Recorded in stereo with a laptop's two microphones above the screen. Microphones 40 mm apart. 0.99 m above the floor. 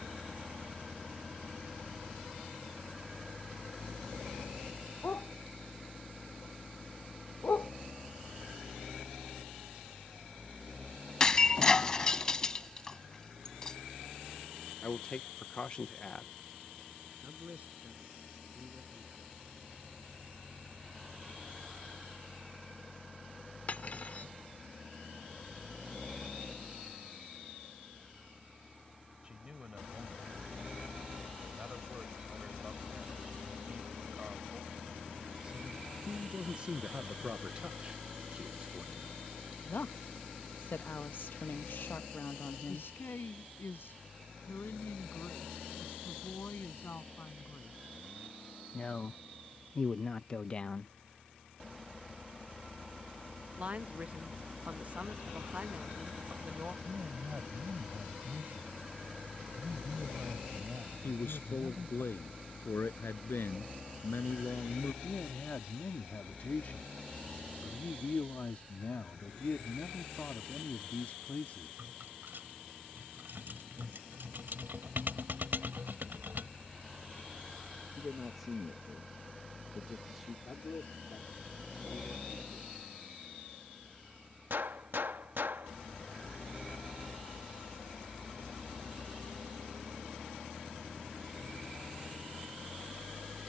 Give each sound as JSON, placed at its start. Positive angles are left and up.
{"t": 5.0, "sound": "a dog barking", "side_deg": 50}
{"t": 11.2, "sound": "breaking glass", "side_deg": 20}
{"t": 14.8, "sound": "a man speaking", "side_deg": 30}
{"t": 17.2, "sound": "a man speaking", "side_deg": -45}
{"t": 23.7, "sound": "cutlery clinking", "side_deg": 45}
{"t": 29.2, "sound": "a man speaking", "side_deg": -30}
{"t": 36.1, "sound": "a man speaking", "side_deg": -30}
{"t": 39.6, "sound": "a woman speaking", "side_deg": 60}
{"t": 42.7, "sound": "a man speaking", "side_deg": 75}
{"t": 48.7, "sound": "a man speaking", "side_deg": 30}
{"t": 53.6, "sound": "a woman speaking", "side_deg": -40}
{"t": 56.9, "sound": "a man speaking", "side_deg": -60}
{"t": 61.0, "sound": "a man speaking", "side_deg": 80}
{"t": 65.0, "sound": "a man speaking", "side_deg": 55}
{"t": 71.8, "sound": "a rattle", "side_deg": -65}
{"t": 78.0, "sound": "a man speaking", "side_deg": -5}
{"t": 80.5, "sound": "a man speaking", "side_deg": 75}
{"t": 84.5, "sound": "a gunshot", "side_deg": -70}